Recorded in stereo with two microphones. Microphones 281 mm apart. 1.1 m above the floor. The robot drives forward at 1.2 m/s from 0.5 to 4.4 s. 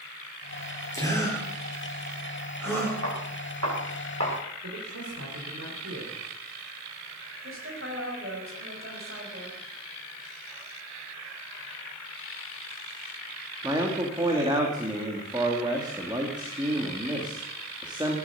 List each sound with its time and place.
0.9 s a gasp: 10° left (ahead or behind), 6 m
3.0 s footsteps: 60° right (ahead or behind), 7 m; by 4.3 s 65° right (ahead or behind), 7 m
4.6 s a man speaking: 70° right (ahead or behind), 5 m
7.4 s a woman speaking: 50° right (ahead or behind), 5 m
13.6 s a man speaking: 15° right (ahead or behind), 2.5 m